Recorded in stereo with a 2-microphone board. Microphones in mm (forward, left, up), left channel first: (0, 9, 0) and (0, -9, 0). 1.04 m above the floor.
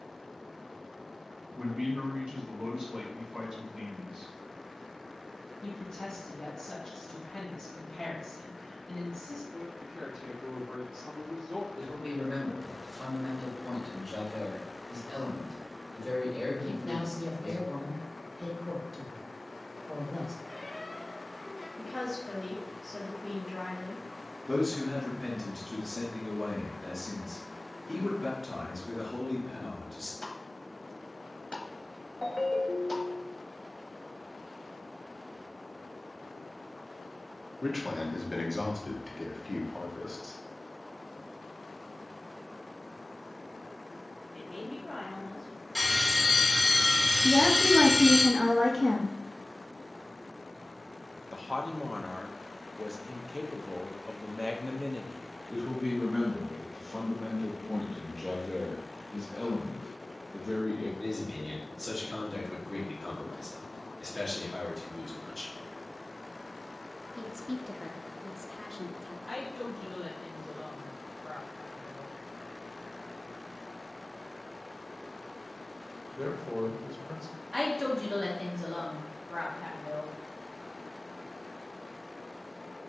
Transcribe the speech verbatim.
When Mimer reaches the Lotus Lake, he fights with demons. He protested at such a stupendous comparison and insisted the caretaker over at some resort. It will be remembered that the fundamental point in Javert is element, the very air he breathes. Now see if airborne, pay court to him, or less. Because, Philippe, said the Queen dryly, those who had repented to the sending away of their sins, he would baptize with a holy power to sin. Richland has been exhausted to get a few harvests. It made me cry almost. The African like me and are like him. The haughty monarch was incapable of the magnanimity. It will be remembered that the fundamental point in Javert is element, the very air. In his opinion, such conduct would greatly compromise them, especially if I were to lose much. He would speak to her with his passionate touch. I told you to let things alone, Brock. Therefore, his principle. I told you to let things alone, Brock Hatfield.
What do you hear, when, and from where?
1.5 s a man speaking: 50° right (ahead or behind), 1.2 m
5.6 s a woman speaking: 25° left (ahead or behind), 1.3 m
9.5 s a man speaking: 40° right (ahead or behind), 1.9 m
11.7 s a man speaking: 35° right (ahead or behind), 1.8 m
16.6 s a man speaking: 15° right (ahead or behind), 1.5 m
20.4 s a squeak: 5° right (ahead or behind), 1.4 m
21.8 s a woman speaking: 25° right (ahead or behind), 1.0 m
24.5 s a man speaking: centre (ahead or behind), 2.0 m
30.2 s a pop: 55° left (ahead or behind), 0.7 m
32.2 s a ringtone: 45° right (ahead or behind), 0.7 m
37.6 s a man speaking: 25° right (ahead or behind), 0.8 m
44.3 s a woman speaking: 45° right (ahead or behind), 1.9 m
45.8 s a bell: 10° right (ahead or behind), 1.2 m
47.2 s a woman speaking: 50° right (ahead or behind), 1.0 m
51.3 s a man speaking: 50° right (ahead or behind), 0.6 m
55.5 s a man speaking: 55° right (ahead or behind), 0.8 m
61.0 s a man speaking: 40° right (ahead or behind), 1.0 m
67.2 s a woman speaking: 25° right (ahead or behind), 0.5 m
69.3 s a woman speaking: 5° right (ahead or behind), 1.8 m
76.1 s a man speaking: 5° left (ahead or behind), 0.8 m
77.5 s a woman speaking: 35° right (ahead or behind), 1.5 m